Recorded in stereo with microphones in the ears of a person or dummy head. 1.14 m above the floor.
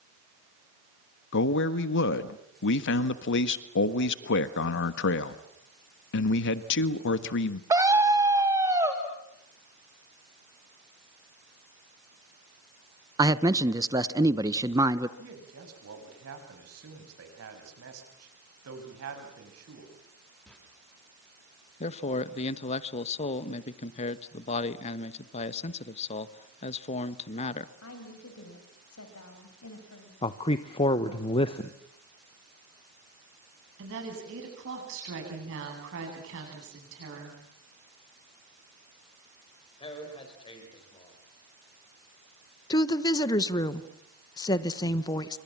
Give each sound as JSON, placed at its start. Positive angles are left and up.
{"t": 1.3, "sound": "a man speaking", "side_deg": 70, "distance_m": 1.2}
{"t": 7.7, "sound": "a scream", "side_deg": -20, "distance_m": 1.5}
{"t": 13.2, "sound": "a man speaking", "side_deg": -15, "distance_m": 0.8}
{"t": 15.2, "sound": "a man speaking", "side_deg": -90, "distance_m": 6.0}
{"t": 20.5, "sound": "footsteps", "side_deg": 0, "distance_m": 6.5}
{"t": 21.8, "sound": "a man speaking", "side_deg": 45, "distance_m": 1.2}
{"t": 27.8, "sound": "a woman speaking", "side_deg": 80, "distance_m": 5.5}
{"t": 30.2, "sound": "a man speaking", "side_deg": 20, "distance_m": 0.8}
{"t": 33.8, "sound": "a woman speaking", "side_deg": -70, "distance_m": 9.0}
{"t": 39.8, "sound": "a man speaking", "side_deg": 20, "distance_m": 5.0}
{"t": 42.7, "sound": "a woman speaking", "side_deg": 25, "distance_m": 1.2}